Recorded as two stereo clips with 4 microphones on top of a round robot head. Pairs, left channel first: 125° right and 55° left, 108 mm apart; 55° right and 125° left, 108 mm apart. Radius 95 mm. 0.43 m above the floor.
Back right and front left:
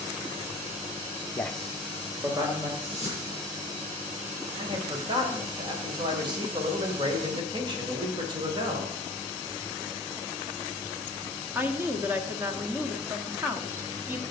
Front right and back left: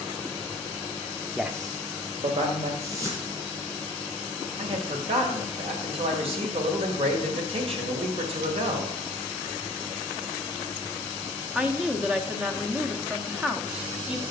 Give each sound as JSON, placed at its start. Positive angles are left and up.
{"t": 1.4, "sound": "a man speaking", "azimuth_deg": -160, "distance_m": 0.8}
{"t": 2.8, "sound": "a whoosh", "azimuth_deg": 60, "distance_m": 4.0}
{"t": 4.6, "sound": "a man speaking", "azimuth_deg": 100, "distance_m": 2.5}
{"t": 11.6, "sound": "a woman speaking", "azimuth_deg": 65, "distance_m": 1.3}